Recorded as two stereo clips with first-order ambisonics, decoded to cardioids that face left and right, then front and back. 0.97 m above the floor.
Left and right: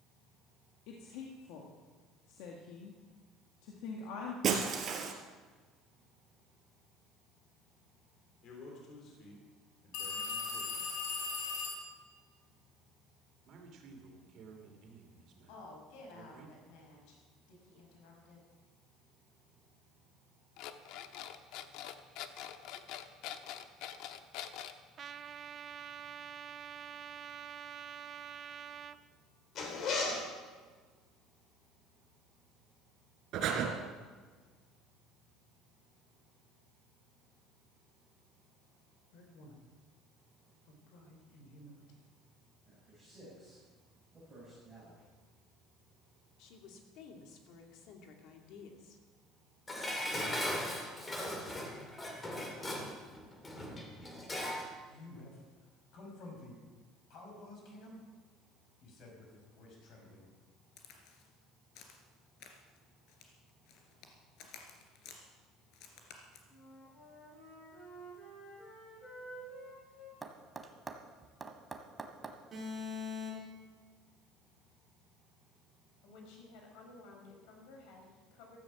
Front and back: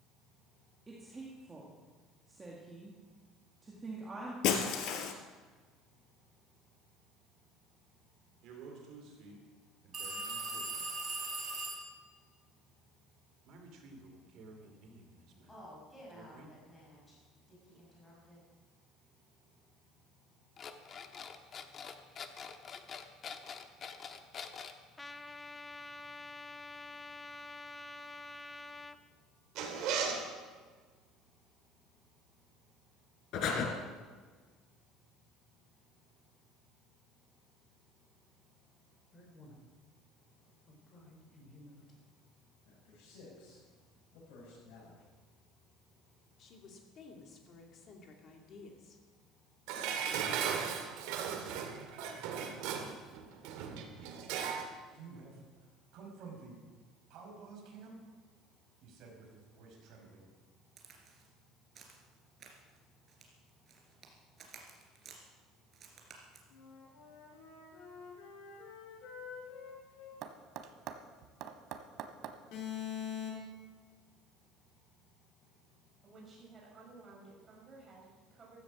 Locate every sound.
0.9 s a woman speaking: 105° left, 1.9 m
4.4 s breaking glass: 30° right, 2 m
8.4 s a man speaking: 140° left, 3.5 m
9.9 s a phone ringing: 115° left, 4 m
13.4 s a man speaking: 140° right, 3 m
15.5 s a woman speaking: 80° left, 5.5 m
20.6 s an alarm clock: 60° left, 0.9 m
25.0 s a trumpet: 70° right, 0.5 m
29.6 s a zipper: 140° left, 3 m
33.3 s breathing: 45° right, 2.5 m
39.1 s a man speaking: 60° left, 4.5 m
42.7 s a man speaking: 10° right, 7 m
46.4 s a woman speaking: 55° left, 2.5 m
49.7 s dishes clattering: 165° left, 2 m
54.9 s a man speaking: 135° left, 5.5 m
60.8 s a crack: 120° left, 2.5 m
66.5 s a flute: 15° left, 5.5 m
70.2 s tapping: 165° right, 1.2 m
72.5 s an alarm: 15° right, 7 m
76.0 s a woman speaking: 110° left, 5.5 m